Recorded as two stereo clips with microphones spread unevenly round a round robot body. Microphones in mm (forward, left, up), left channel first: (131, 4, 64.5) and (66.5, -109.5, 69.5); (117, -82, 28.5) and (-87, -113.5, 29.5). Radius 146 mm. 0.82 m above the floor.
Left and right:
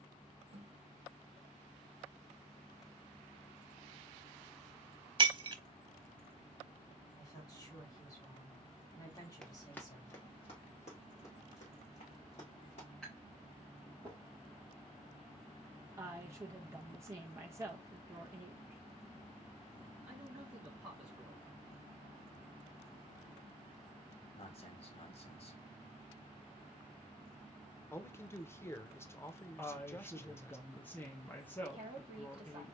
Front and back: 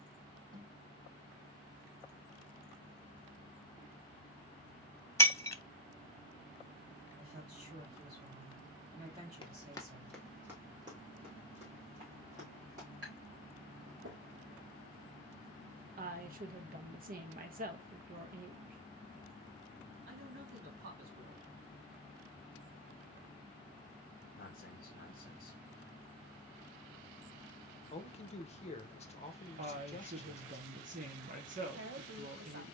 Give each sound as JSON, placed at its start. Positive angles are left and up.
{"t": 0.5, "sound": "a snare drum", "azimuth_deg": -105, "distance_m": 1.4}
{"t": 5.2, "sound": "breaking glass", "azimuth_deg": -70, "distance_m": 1.1}
{"t": 7.2, "sound": "a woman speaking", "azimuth_deg": 130, "distance_m": 3.5}
{"t": 9.4, "sound": "running footsteps", "azimuth_deg": -25, "distance_m": 0.8}
{"t": 13.0, "sound": "tapping", "azimuth_deg": 150, "distance_m": 2.5}
{"t": 16.0, "sound": "a woman speaking", "azimuth_deg": 180, "distance_m": 1.0}
{"t": 20.1, "sound": "a man speaking", "azimuth_deg": -175, "distance_m": 2.5}
{"t": 24.3, "sound": "a man speaking", "azimuth_deg": 50, "distance_m": 1.7}
{"t": 27.9, "sound": "a man speaking", "azimuth_deg": 10, "distance_m": 1.0}
{"t": 29.6, "sound": "a woman speaking", "azimuth_deg": 135, "distance_m": 1.0}
{"t": 31.7, "sound": "a woman speaking", "azimuth_deg": -170, "distance_m": 2.0}